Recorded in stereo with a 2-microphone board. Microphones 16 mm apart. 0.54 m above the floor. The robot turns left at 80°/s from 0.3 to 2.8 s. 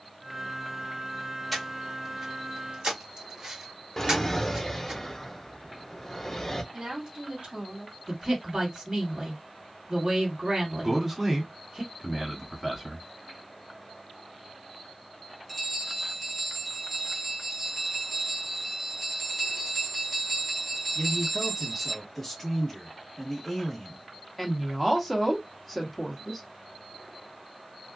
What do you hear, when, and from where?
1.5 s breathing: 5° left (ahead or behind), 1.5 m; by 5.0 s 45° right (ahead or behind), 1.5 m
4.0 s a drawer: 25° left (ahead or behind), 0.5 m
6.7 s a woman speaking: 45° right (ahead or behind), 1.3 m
8.1 s a man speaking: 40° right (ahead or behind), 1.8 m
10.8 s a man speaking: 10° right (ahead or behind), 1.5 m
15.5 s a bell: 5° right (ahead or behind), 1.2 m
20.9 s a man speaking: 20° left (ahead or behind), 1.1 m
24.4 s a woman speaking: centre (ahead or behind), 1.0 m